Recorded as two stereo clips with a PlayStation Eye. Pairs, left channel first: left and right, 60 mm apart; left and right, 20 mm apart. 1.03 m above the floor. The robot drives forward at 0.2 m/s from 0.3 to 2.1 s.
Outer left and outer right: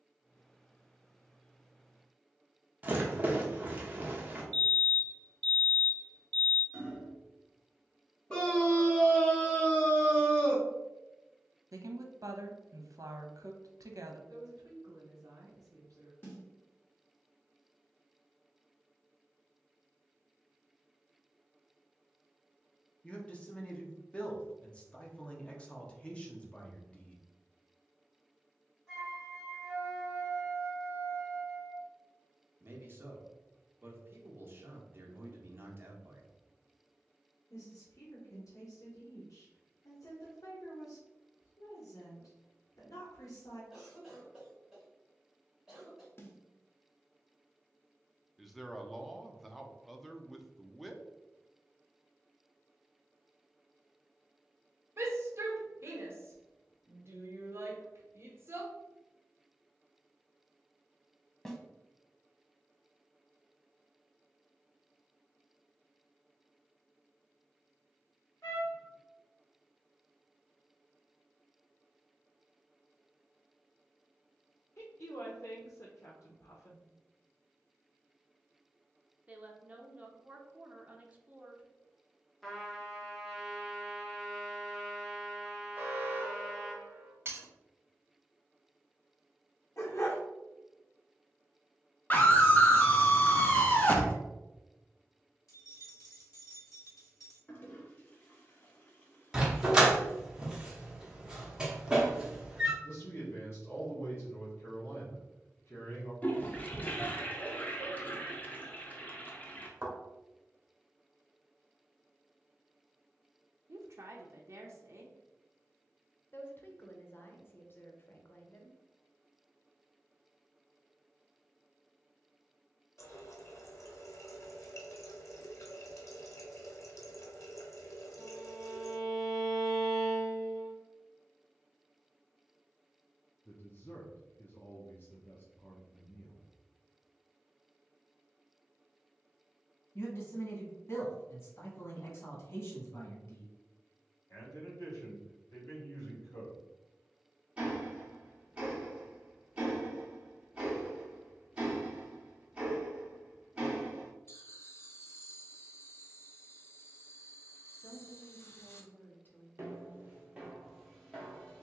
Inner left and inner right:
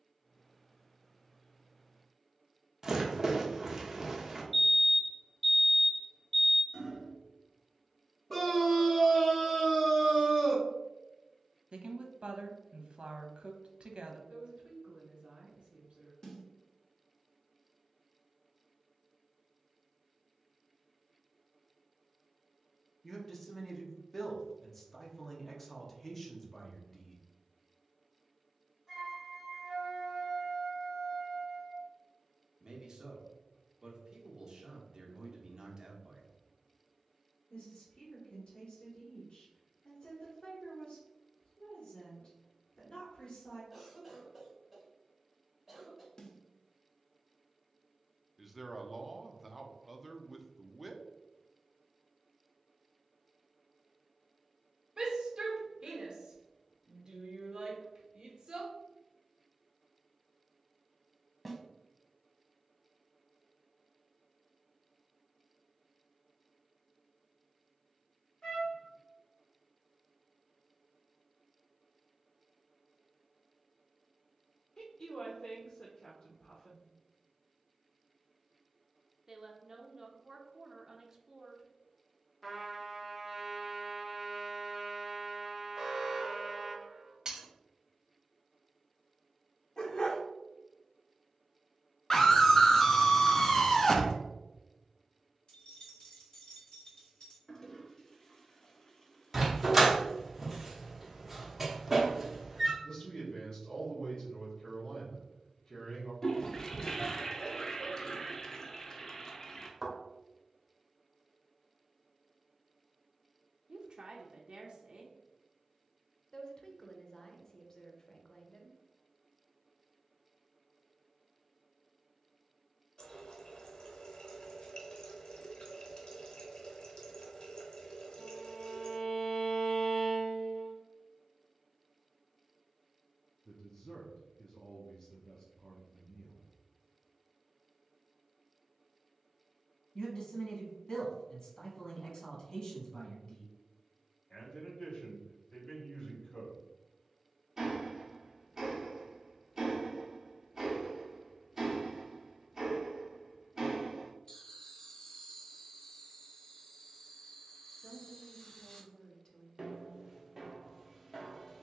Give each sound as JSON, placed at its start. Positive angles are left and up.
{"t": 2.8, "sound": "a rattle", "side_deg": -30, "distance_m": 0.8}
{"t": 4.5, "sound": "a fire alarm", "side_deg": 25, "distance_m": 1.2}
{"t": 6.7, "sound": "hammering", "side_deg": -15, "distance_m": 1.7}
{"t": 8.3, "sound": "a scream", "side_deg": 15, "distance_m": 1.2}
{"t": 11.7, "sound": "a woman speaking", "side_deg": -70, "distance_m": 0.7}
{"t": 14.3, "sound": "a woman speaking", "side_deg": -70, "distance_m": 1.2}
{"t": 16.2, "sound": "a snare drum", "side_deg": 35, "distance_m": 1.8}
{"t": 23.0, "sound": "a man speaking", "side_deg": 20, "distance_m": 0.8}
{"t": 28.9, "sound": "a flute", "side_deg": -5, "distance_m": 1.8}
{"t": 32.6, "sound": "a man speaking", "side_deg": -35, "distance_m": 1.0}
{"t": 37.5, "sound": "a woman speaking", "side_deg": 65, "distance_m": 1.2}
{"t": 43.7, "sound": "a cough", "side_deg": -10, "distance_m": 1.8}
{"t": 46.2, "sound": "a snare drum", "side_deg": 35, "distance_m": 0.7}
{"t": 48.4, "sound": "a man speaking", "side_deg": 0, "distance_m": 0.5}
{"t": 55.0, "sound": "a shout", "side_deg": -45, "distance_m": 1.2}
{"t": 61.5, "sound": "a snare drum", "side_deg": 10, "distance_m": 0.6}
{"t": 68.4, "sound": "a trumpet", "side_deg": 45, "distance_m": 1.5}
{"t": 74.8, "sound": "a woman speaking", "side_deg": 50, "distance_m": 0.5}
{"t": 79.3, "sound": "a woman speaking", "side_deg": -25, "distance_m": 0.6}
{"t": 82.4, "sound": "a trumpet", "side_deg": 5, "distance_m": 0.9}
{"t": 85.8, "sound": "an alarm", "side_deg": -30, "distance_m": 1.0}
{"t": 87.2, "sound": "breaking glass", "side_deg": -40, "distance_m": 0.6}
{"t": 89.8, "sound": "a dog barking", "side_deg": 50, "distance_m": 0.8}
{"t": 92.1, "sound": "a scream", "side_deg": 35, "distance_m": 1.0}
{"t": 95.5, "sound": "keys jangling", "side_deg": 65, "distance_m": 1.6}
{"t": 97.5, "sound": "a toilet flushing", "side_deg": 35, "distance_m": 1.2}
{"t": 99.3, "sound": "a dog barking", "side_deg": -10, "distance_m": 0.8}
{"t": 102.8, "sound": "a man speaking", "side_deg": 40, "distance_m": 1.1}
{"t": 106.2, "sound": "a toilet flushing", "side_deg": 25, "distance_m": 0.7}
{"t": 109.8, "sound": "a thud", "side_deg": -30, "distance_m": 1.4}
{"t": 113.7, "sound": "a woman speaking", "side_deg": -50, "distance_m": 0.6}
{"t": 116.3, "sound": "a woman speaking", "side_deg": 40, "distance_m": 0.5}
{"t": 123.0, "sound": "a running tap", "side_deg": 55, "distance_m": 0.7}
{"t": 128.2, "sound": "a violin", "side_deg": 75, "distance_m": 1.4}
{"t": 133.4, "sound": "a man speaking", "side_deg": 35, "distance_m": 0.5}
{"t": 139.9, "sound": "a man speaking", "side_deg": 50, "distance_m": 1.4}
{"t": 144.3, "sound": "a man speaking", "side_deg": 60, "distance_m": 1.7}
{"t": 147.6, "sound": "ticking", "side_deg": -20, "distance_m": 1.3}
{"t": 154.3, "sound": "laughter", "side_deg": 40, "distance_m": 0.8}
{"t": 157.8, "sound": "a woman speaking", "side_deg": 30, "distance_m": 0.8}
{"t": 159.6, "sound": "footsteps", "side_deg": -40, "distance_m": 1.3}